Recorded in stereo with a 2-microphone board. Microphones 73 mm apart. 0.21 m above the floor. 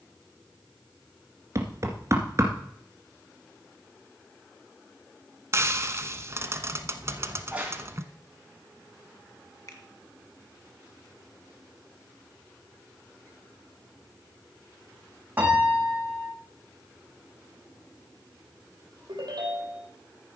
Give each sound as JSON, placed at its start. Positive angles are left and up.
{"t": 1.6, "sound": "knocking", "side_deg": -40, "distance_m": 1.8}
{"t": 5.5, "sound": "frying", "side_deg": -40, "distance_m": 0.8}
{"t": 7.4, "sound": "a crack", "side_deg": -20, "distance_m": 2.5}
{"t": 9.7, "sound": "a finger snap", "side_deg": 45, "distance_m": 1.8}
{"t": 15.4, "sound": "a piano", "side_deg": -25, "distance_m": 4.5}
{"t": 19.1, "sound": "a ringtone", "side_deg": -70, "distance_m": 2.5}